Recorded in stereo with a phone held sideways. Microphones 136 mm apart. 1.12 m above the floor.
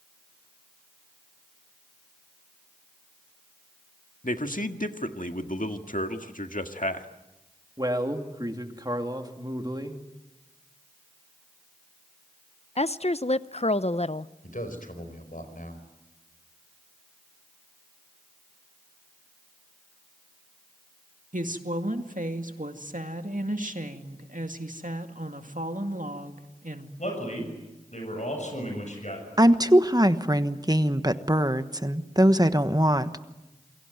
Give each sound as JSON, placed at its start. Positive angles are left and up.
{"t": 4.2, "sound": "a man speaking", "side_deg": 80, "distance_m": 1.7}
{"t": 7.8, "sound": "a man speaking", "side_deg": -30, "distance_m": 2.5}
{"t": 12.8, "sound": "a woman speaking", "side_deg": 50, "distance_m": 0.7}
{"t": 14.4, "sound": "a man speaking", "side_deg": 80, "distance_m": 4.5}
{"t": 21.3, "sound": "a woman speaking", "side_deg": -75, "distance_m": 2.0}
{"t": 27.0, "sound": "a man speaking", "side_deg": 60, "distance_m": 7.0}
{"t": 29.4, "sound": "a woman speaking", "side_deg": -30, "distance_m": 1.2}